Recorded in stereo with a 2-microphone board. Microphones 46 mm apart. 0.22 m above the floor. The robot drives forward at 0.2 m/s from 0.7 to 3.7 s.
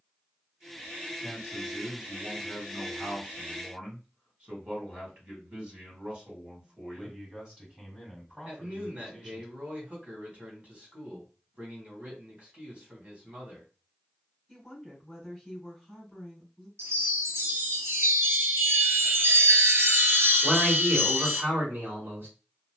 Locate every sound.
1.2 s a man speaking: 25° right (ahead or behind), 1.5 m; by 7.2 s 20° right (ahead or behind), 1.7 m
7.0 s a man speaking: 15° right (ahead or behind), 1.2 m
8.4 s a man speaking: 35° right (ahead or behind), 1.5 m
14.5 s a woman speaking: centre (ahead or behind), 2.5 m
16.8 s a chime: 75° right (ahead or behind), 1.0 m
20.4 s a man speaking: 55° right (ahead or behind), 2 m